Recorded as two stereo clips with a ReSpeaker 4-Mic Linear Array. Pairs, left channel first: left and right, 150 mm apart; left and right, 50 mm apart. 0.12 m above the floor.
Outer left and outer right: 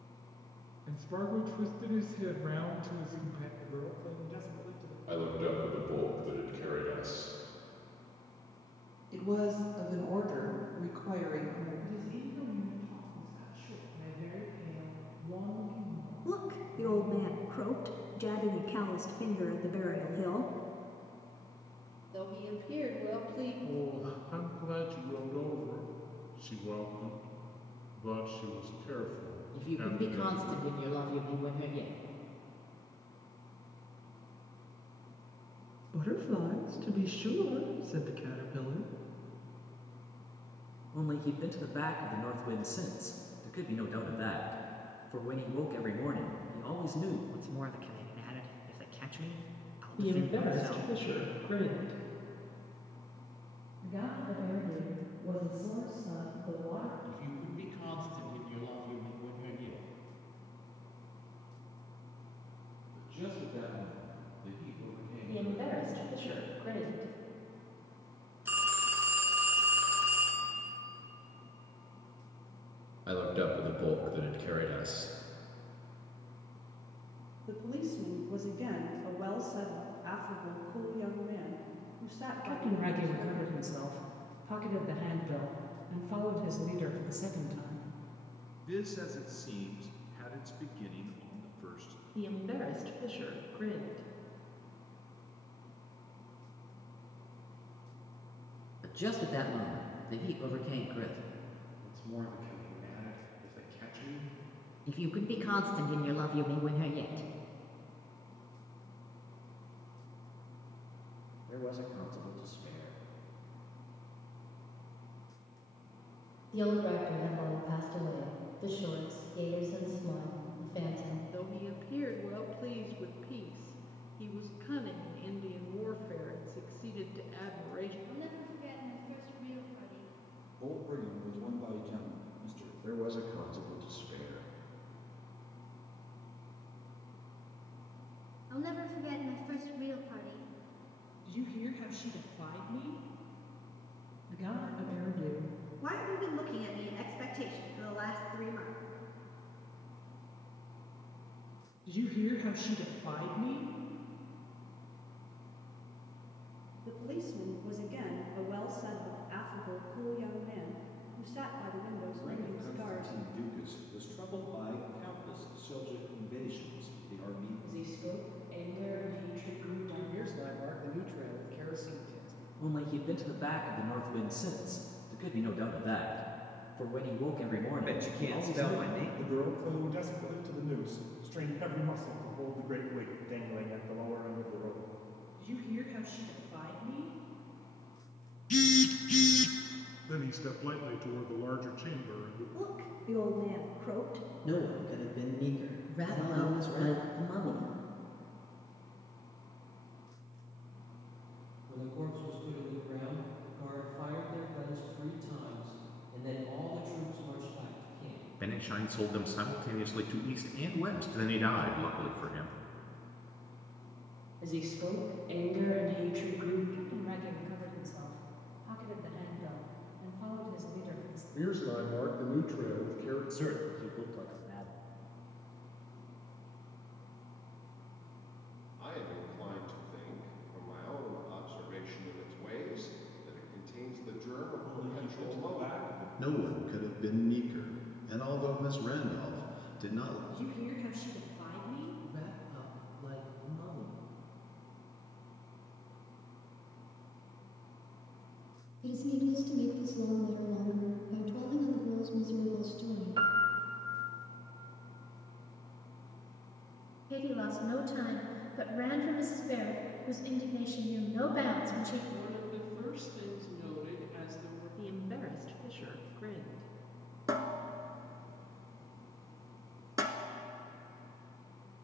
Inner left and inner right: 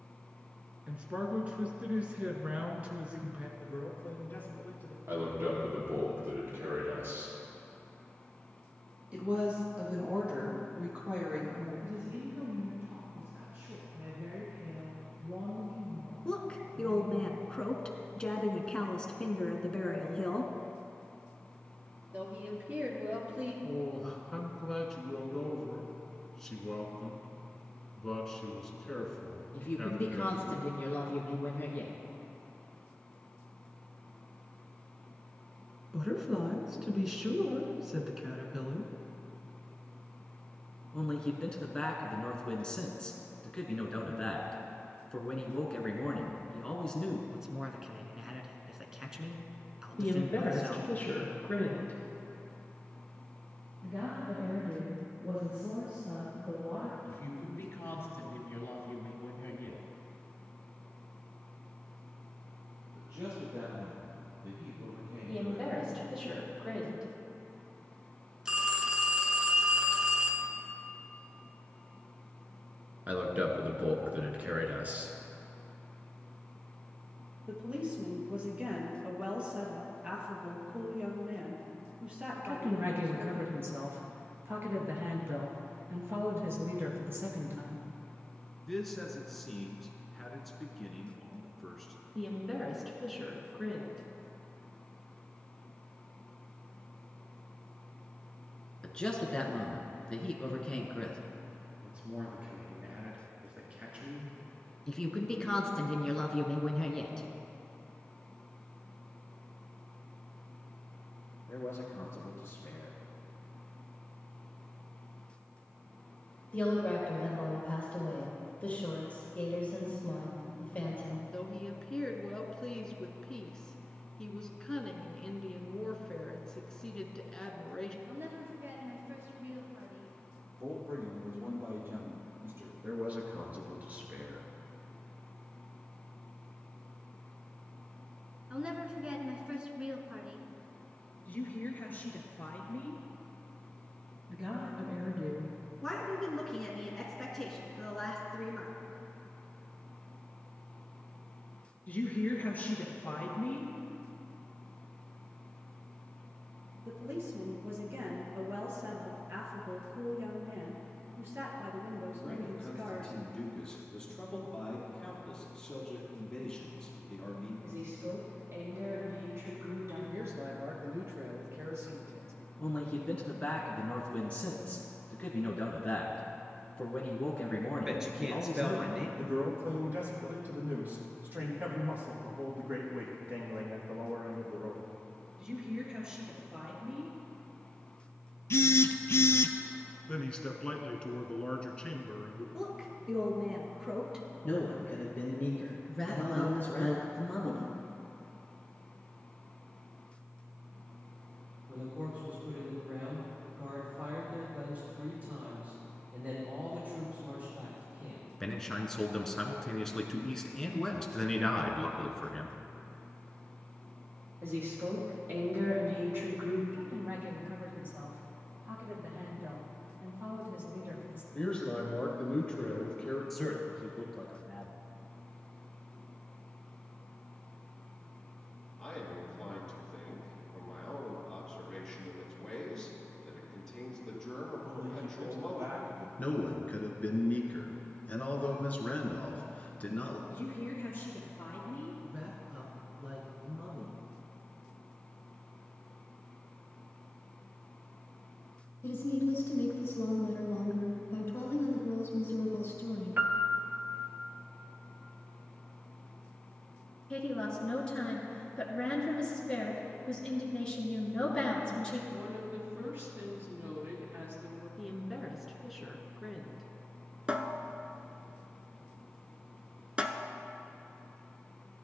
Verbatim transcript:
And Spargo twisted his head round to his companion, pointing desolately to the... I looked up at the bulk that had carried us. It was of an order requiring a more... But his eager talk was cut short by a very pale, wan-looking woman. Look, the old man croaked, jabbing a calloused finger at the burial hill. Though he appeared well pleased. Oh, I'm glad you rode over, she welcomed. But she was careful. If you can be constant in your love, you'll be with her yet. Butterflies, to be sure, said the caterpillar. Only he'd been to the back of the north wind since. There could be no doubt of that. For when he woke every morning, he always knew. What's more, the Canadian added, if they catch me, I'll defend myself. The embarrassed Fisher grinned. The God of Eridu was the source of the water. If you can be constant in your love, you'll be with her yet. But just at that moment, the heap overcame. The embarrassed Fisher grinned. I looked up at the bulk that had carried us. The policeman was again a well-set-up, affable, cool young man who sat by... Captain Wragge recovered himself, pocketed the handbill, and followed his leader for the second time. This, as it seems, had its beginning on the first... The embarrassed Fisher grinned. But just at that moment, the heap overcame Grit. What's more, the Canadian added, if they catch me... If you can be constant in your love, you may win her yet. There was a constable to spare. The old rector had long passed away. The shorts, gaiters, and smile, the phantom. Though he appeared well pleased with peace, he was cunning in Indian warfare and succeeded to admiration. I'll never forget my first real party. Fort Brigham was won by a gentleman, Mister There was a constable to spare. I'll never forget my first real party. Did you hear how she defied me? The God of Eridu. Why have you been looking at me in expectation for the last three months? Did you hear how she defied me? The policeman was again a well-set-up, affable, cool young man who sat by the windows under his guard. Constantine Dukas was troubled by countless Seljuk invasions of the Armenians. As he spoke, anger and hatred grew dark. Here's landmark, the new trail with kerosene tents. Only he'd been to the back of the north wind since. There could be no doubt of that. For when he woke every morning... Bet you can't spell my name. The girl clung desperately to the noose, straining every muscle to hold the great weight dangling at the lower end of the rope. Did you hear how she defied me? Then he stepped lightly toward the larger chamber and would... Look, the old man croaked. No one could have been meeker. Rattle out like the mummy. When the corpse was put in the ground, the guard fired their guns three times, and then all the troops marched back to camp. Ben and Shine sold them simultaneously to East and West. Then he died, luckily for him. As he spoke, anger and hatred grew. Captain Wragge recovered himself, pocketed the handbill, and followed his leader. Here's landmark, the new trail with carrots. Certainly, he looked like a madman. I am inclined to think, from my own observation of its ways, that it contains the germ of perpetual motion. No one could have been meeker, and although Miss Randolph did not... Did you hear how she defied me? Wrapped up like a mummy. It is needless to make this long letter longer by dwelling on the girl's miserable story. Katie lost no time, but ran for Missus Barrett, whose indignation knew no bounds when she... One of the first things noted as the... The embarrassed Fisher grinned.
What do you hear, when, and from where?
0.9 s a man speaking: 30° right (ahead or behind), 1.7 m
3.6 s a man speaking: 40° left (ahead or behind), 2 m
5.1 s a man speaking: 60° right (ahead or behind), 4.5 m
9.1 s a woman speaking: 30° right (ahead or behind), 4 m
11.8 s a woman speaking: 55° right (ahead or behind), 2 m
16.2 s a woman speaking: 20° left (ahead or behind), 1.1 m
22.1 s a woman speaking: 35° right (ahead or behind), 3 m
23.6 s a man speaking: 5° left (ahead or behind), 1.7 m
29.5 s a woman speaking: 40° left (ahead or behind), 1.9 m
35.9 s a woman speaking: 10° right (ahead or behind), 1.5 m
40.9 s a man speaking: 20° left (ahead or behind), 1.3 m
47.3 s a man speaking: 10° right (ahead or behind), 1.1 m
50.0 s a woman speaking: 40° left (ahead or behind), 1.9 m
53.8 s a woman speaking: 30° right (ahead or behind), 3.5 m
57.0 s a woman speaking: 55° left (ahead or behind), 3.5 m
63.0 s a man speaking: 65° right (ahead or behind), 3 m
65.3 s a woman speaking: 15° right (ahead or behind), 4.5 m
68.5 s a phone ringing: 15° right (ahead or behind), 1.1 m
73.1 s a man speaking: 35° right (ahead or behind), 1.4 m
77.5 s a woman speaking: 25° right (ahead or behind), 2.5 m
82.4 s a woman speaking: 55° right (ahead or behind), 2.5 m
88.7 s a man speaking: centre (ahead or behind), 1.5 m
92.2 s a woman speaking: 5° right (ahead or behind), 1.8 m
98.8 s a man speaking: 20° left (ahead or behind), 1.6 m
101.8 s a man speaking: 30° right (ahead or behind), 2 m
104.9 s a woman speaking: 15° left (ahead or behind), 1.2 m
111.5 s a man speaking: 50° left (ahead or behind), 1.9 m
116.5 s a woman speaking: 30° left (ahead or behind), 3 m
121.3 s a woman speaking: 15° left (ahead or behind), 1.1 m
128.1 s a woman speaking: 55° right (ahead or behind), 3 m
130.6 s a man speaking: 55° right (ahead or behind), 4 m
132.8 s a man speaking: 35° right (ahead or behind), 2 m
138.5 s a woman speaking: 20° right (ahead or behind), 1.1 m
141.2 s a woman speaking: 40° left (ahead or behind), 1.7 m
144.3 s a woman speaking: 25° right (ahead or behind), 2 m
145.8 s a woman speaking: 5° left (ahead or behind), 1.8 m
151.9 s a woman speaking: 35° left (ahead or behind), 2 m
156.8 s a woman speaking: 55° right (ahead or behind), 2 m
162.1 s a man speaking: 15° left (ahead or behind), 3.5 m
167.6 s a woman speaking: 65° right (ahead or behind), 4.5 m
170.1 s a man speaking: 65° right (ahead or behind), 2.5 m
172.6 s a man speaking: 25° left (ahead or behind), 1.4 m
177.8 s a man speaking: 15° right (ahead or behind), 1.8 m
179.2 s a man speaking: 50° right (ahead or behind), 4 m
185.4 s a woman speaking: 15° right (ahead or behind), 2.5 m
188.5 s a phone buzzing: 65° left (ahead or behind), 0.6 m
190.1 s a man speaking: 20° left (ahead or behind), 1.1 m
192.5 s a woman speaking: 15° right (ahead or behind), 2 m
194.4 s a man speaking: 30° left (ahead or behind), 2 m
195.9 s a woman speaking: 5° left (ahead or behind), 1.5 m
201.7 s a man speaking: 45° right (ahead or behind), 4.5 m
208.4 s a man speaking: 10° left (ahead or behind), 1.3 m
214.4 s a woman speaking: 55° right (ahead or behind), 4 m
216.7 s a woman speaking: 55° right (ahead or behind), 4 m
221.3 s a man speaking: 20° left (ahead or behind), 2.5 m
223.3 s a man speaking: 5° left (ahead or behind), 1.9 m
228.8 s a man speaking: 10° left (ahead or behind), 3 m
234.6 s a man speaking: 55° right (ahead or behind), 3 m
236.2 s a man speaking: 35° left (ahead or behind), 1.5 m
240.3 s a woman speaking: 40° left (ahead or behind), 2.5 m
242.0 s a woman speaking: 30° right (ahead or behind), 1.4 m
248.8 s a woman speaking: 55° left (ahead or behind), 3.5 m
253.2 s a piano: 35° right (ahead or behind), 0.7 m
257.1 s a woman speaking: 20° left (ahead or behind), 2 m
262.1 s a woman speaking: 50° right (ahead or behind), 3 m
264.8 s a woman speaking: 5° right (ahead or behind), 1.3 m
267.3 s a cupboard door: 25° right (ahead or behind), 0.7 m